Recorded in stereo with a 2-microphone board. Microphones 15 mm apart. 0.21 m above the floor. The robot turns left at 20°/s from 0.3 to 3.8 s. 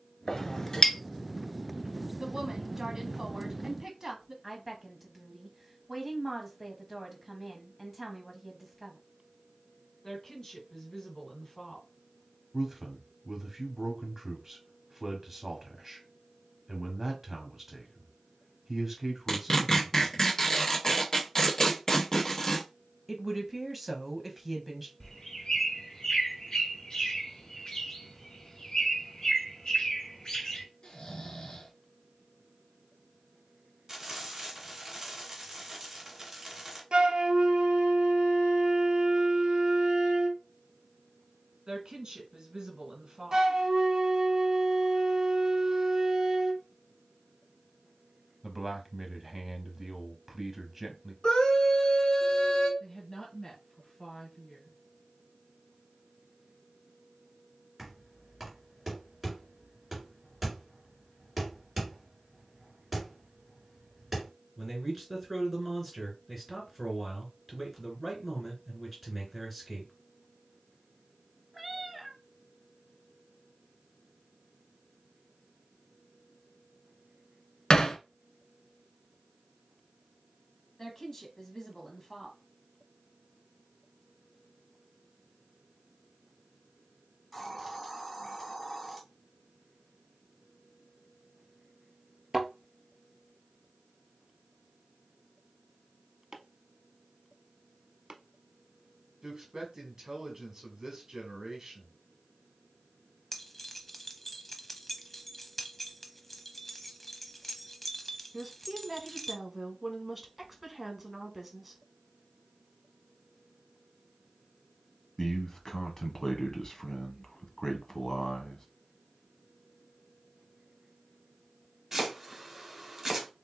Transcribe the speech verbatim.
The woman darted forward and picked up the... I beckoned to Broody, waiting modestly at the door to come in and tell me what he had discovered. Their kinship is visible in the fog. Ruthven, with a few broken troops, fled to Saltash, and when that town was taken, he escaped with something. It would appear so if he had been... Their kinship is visible in the fog. The black-mitted hand of the old pleader gently... They had not met for five years. When they reached the throat of the monster, they stopped for a while to wait for the right moment in which to make their escape. Their kinship is visible in the fog. To expect intelligence of this generation. Here's Fiammetta de Belleville, one of the most expert hands in our business. The youth contemplated his friend with grateful eyes.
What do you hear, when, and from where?
0.3 s a clink: 30° left (ahead or behind), 2 m; by 1.0 s 40° left (ahead or behind), 2 m
2.2 s a woman speaking: 90° right, 1.3 m; by 4.3 s 120° right, 1.3 m
4.4 s a woman speaking: 5° left (ahead or behind), 1.1 m
10.0 s a woman speaking: 35° left (ahead or behind), 2 m
12.5 s a man speaking: 15° right (ahead or behind), 1.5 m
19.3 s tearing paper: 40° left (ahead or behind), 1.8 m
23.1 s a woman speaking: 5° right (ahead or behind), 1.0 m
25.0 s a bird: 50° left (ahead or behind), 2.5 m
30.8 s snoring: 70° left (ahead or behind), 1.2 m
33.9 s frying: 30° right (ahead or behind), 2 m
36.9 s a flute: 80° right, 1.0 m
41.7 s a woman speaking: 55° right (ahead or behind), 1.7 m
43.3 s a flute: 30° right (ahead or behind), 0.8 m
48.4 s a man speaking: 15° right (ahead or behind), 0.9 m
51.2 s a scream: 60° left (ahead or behind), 2.5 m
52.8 s a woman speaking: 30° left (ahead or behind), 1.5 m
57.8 s knocking: 10° right (ahead or behind), 2.5 m
64.6 s a man speaking: 5° right (ahead or behind), 2.5 m
71.5 s a cat meowing: centre (ahead or behind), 0.7 m
77.7 s hammering: 60° left (ahead or behind), 0.7 m
80.8 s a woman speaking: 30° left (ahead or behind), 1.7 m
87.3 s a hiss: centre (ahead or behind), 2.5 m
92.3 s a thud: 35° right (ahead or behind), 1.3 m
96.3 s chopping: 50° right (ahead or behind), 0.8 m
99.2 s a man speaking: 35° right (ahead or behind), 2 m
103.3 s keys jangling: 15° left (ahead or behind), 0.7 m
108.3 s a woman speaking: centre (ahead or behind), 1.5 m
115.2 s a man speaking: 35° left (ahead or behind), 1.2 m
121.9 s chopping: 15° right (ahead or behind), 1.6 m